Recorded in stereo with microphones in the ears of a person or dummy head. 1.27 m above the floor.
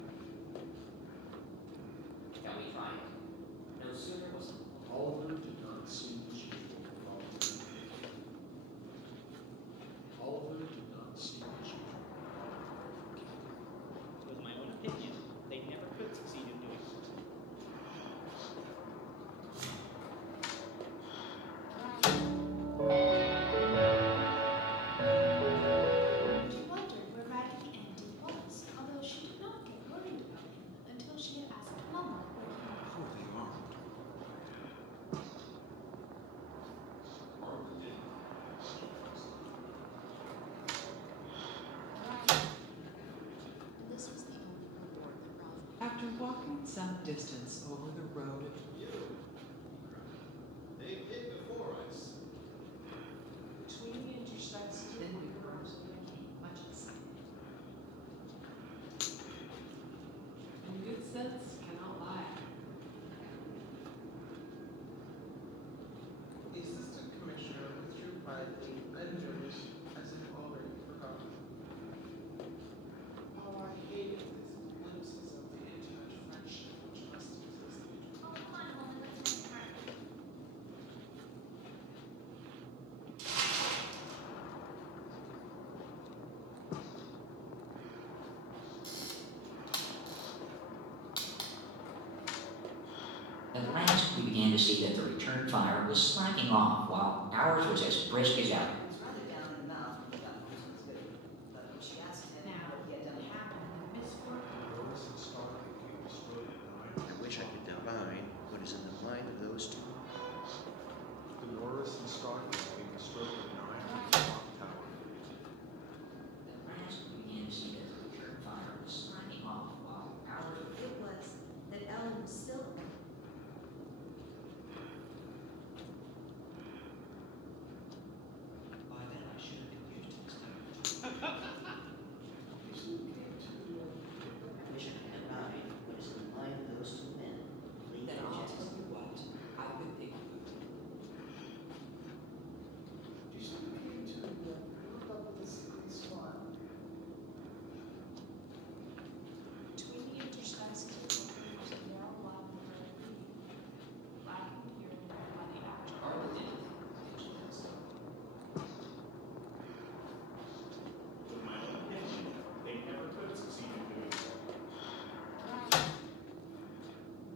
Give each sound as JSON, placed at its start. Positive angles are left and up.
{"t": 2.4, "sound": "a man speaking", "side_deg": 45, "distance_m": 1.0}
{"t": 4.9, "sound": "a man speaking", "side_deg": -65, "distance_m": 1.2}
{"t": 10.2, "sound": "a man speaking", "side_deg": 45, "distance_m": 1.1}
{"t": 14.3, "sound": "a man speaking", "side_deg": 40, "distance_m": 0.8}
{"t": 19.5, "sound": "tearing paper", "side_deg": -75, "distance_m": 1.5}
{"t": 22.1, "sound": "a piano", "side_deg": -15, "distance_m": 0.6}
{"t": 26.5, "sound": "a woman speaking", "side_deg": 65, "distance_m": 1.3}
{"t": 32.8, "sound": "a man speaking", "side_deg": 40, "distance_m": 0.6}
{"t": 37.4, "sound": "a man speaking", "side_deg": 25, "distance_m": 2.5}
{"t": 43.8, "sound": "a woman speaking", "side_deg": 55, "distance_m": 0.6}
{"t": 45.8, "sound": "a woman speaking", "side_deg": 5, "distance_m": 0.6}
{"t": 48.7, "sound": "a man speaking", "side_deg": 70, "distance_m": 3.5}
{"t": 53.6, "sound": "a woman speaking", "side_deg": 15, "distance_m": 1.1}
{"t": 55.0, "sound": "a woman speaking", "side_deg": -65, "distance_m": 0.5}
{"t": 60.6, "sound": "a woman speaking", "side_deg": 0, "distance_m": 3.0}
{"t": 66.5, "sound": "a woman speaking", "side_deg": 20, "distance_m": 1.7}
{"t": 73.3, "sound": "a woman speaking", "side_deg": 35, "distance_m": 3.5}
{"t": 78.2, "sound": "a woman speaking", "side_deg": -60, "distance_m": 1.5}
{"t": 83.2, "sound": "crumpling", "side_deg": -65, "distance_m": 1.0}
{"t": 88.8, "sound": "a camera shutter", "side_deg": 25, "distance_m": 0.6}
{"t": 93.5, "sound": "a man speaking", "side_deg": -20, "distance_m": 1.7}
{"t": 98.8, "sound": "a man speaking", "side_deg": 30, "distance_m": 1.7}
{"t": 102.4, "sound": "a woman speaking", "side_deg": 35, "distance_m": 1.9}
{"t": 104.5, "sound": "a man speaking", "side_deg": 50, "distance_m": 2.5}
{"t": 107.1, "sound": "a man speaking", "side_deg": 50, "distance_m": 0.6}
{"t": 110.0, "sound": "a violin", "side_deg": 5, "distance_m": 3.0}
{"t": 111.4, "sound": "a man speaking", "side_deg": -20, "distance_m": 0.5}
{"t": 116.5, "sound": "a man speaking", "side_deg": 35, "distance_m": 1.9}
{"t": 120.8, "sound": "a woman speaking", "side_deg": 55, "distance_m": 0.8}
{"t": 122.8, "sound": "a thud", "side_deg": 25, "distance_m": 3.0}
{"t": 128.9, "sound": "a man speaking", "side_deg": 50, "distance_m": 2.5}
{"t": 131.0, "sound": "laughter", "side_deg": 5, "distance_m": 0.7}
{"t": 132.6, "sound": "a man speaking", "side_deg": -20, "distance_m": 3.0}
{"t": 134.6, "sound": "a man speaking", "side_deg": 50, "distance_m": 3.5}
{"t": 138.1, "sound": "a woman speaking", "side_deg": -35, "distance_m": 1.6}
{"t": 143.3, "sound": "a man speaking", "side_deg": 30, "distance_m": 3.0}
{"t": 149.7, "sound": "a woman speaking", "side_deg": -80, "distance_m": 1.4}
{"t": 156.0, "sound": "a man speaking", "side_deg": -80, "distance_m": 1.2}
{"t": 161.2, "sound": "a man speaking", "side_deg": 20, "distance_m": 3.0}